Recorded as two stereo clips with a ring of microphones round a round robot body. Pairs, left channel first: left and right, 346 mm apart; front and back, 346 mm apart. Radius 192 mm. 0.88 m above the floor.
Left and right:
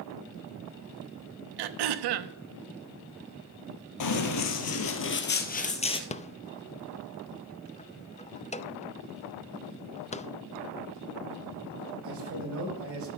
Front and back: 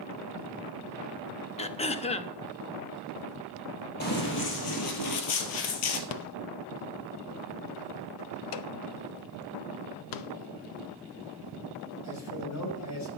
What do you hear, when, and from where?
1.6 s throat clearing: 75° right, 0.9 m
4.0 s running footsteps: 65° left, 1.7 m; by 6.0 s 15° left, 1.5 m
6.1 s a rattle: 20° left, 0.6 m
12.0 s a man speaking: 40° right, 5 m